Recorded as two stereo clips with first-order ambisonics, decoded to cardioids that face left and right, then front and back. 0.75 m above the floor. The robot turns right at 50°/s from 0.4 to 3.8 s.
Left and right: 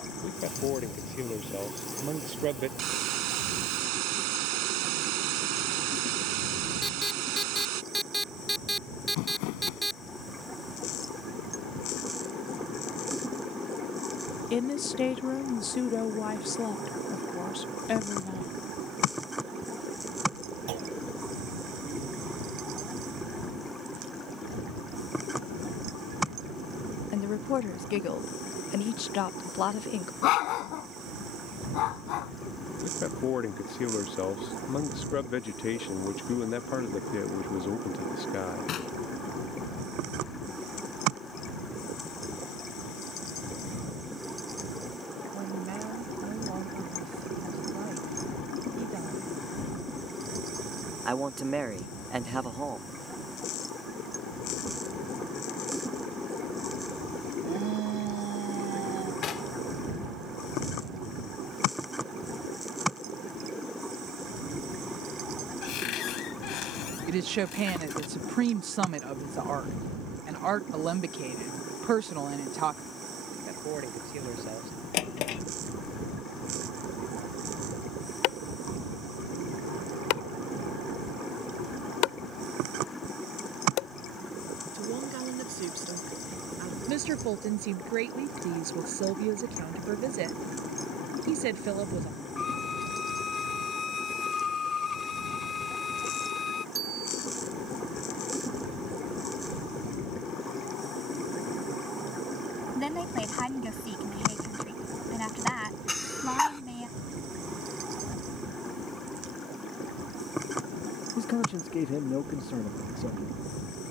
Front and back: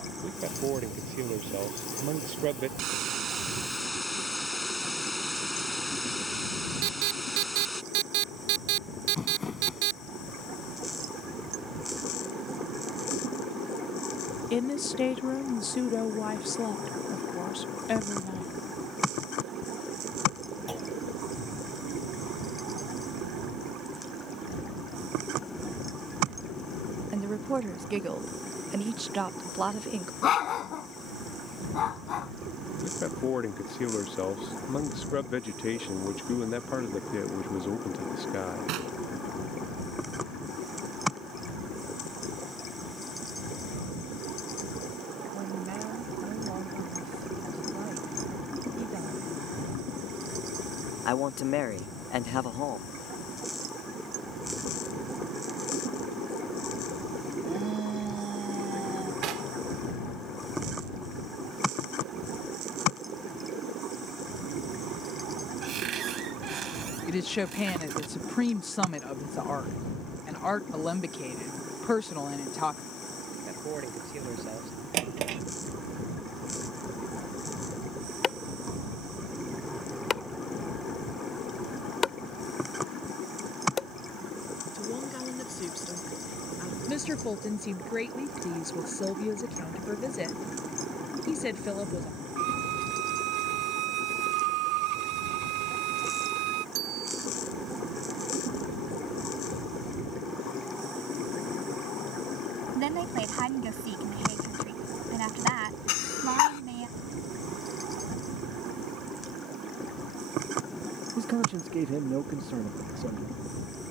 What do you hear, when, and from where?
0.2 s a man speaking: 115° left; by 2.7 s 130° right
2.8 s a hiss: 135° right; by 7.8 s 85° right
6.8 s an alarm: straight behind
9.1 s crumpling: 75° left
14.5 s a woman speaking: 45° left
20.7 s a clunk: 95° right
27.1 s a woman speaking: 110° left
30.2 s a dog barking: 55° left
32.8 s a man speaking: 55° left
38.7 s knocking: 145° left
45.3 s a woman speaking: 135° right
51.0 s a man speaking: 15° right
57.4 s a shout: 120° right
59.2 s knocking: 140° left
65.6 s a cupboard door: 125° left
67.1 s a woman speaking: 70° right
73.3 s a man speaking: 125° right
74.9 s a drawer: 130° left
78.2 s chopping: 70° left
84.7 s a woman speaking: 75° right
86.9 s a woman speaking: 75° right
92.4 s a violin: 160° left
96.8 s a bicycle bell: 140° right
102.8 s a woman speaking: 175° left
105.9 s breathing: 5° left
111.2 s a man speaking: 135° left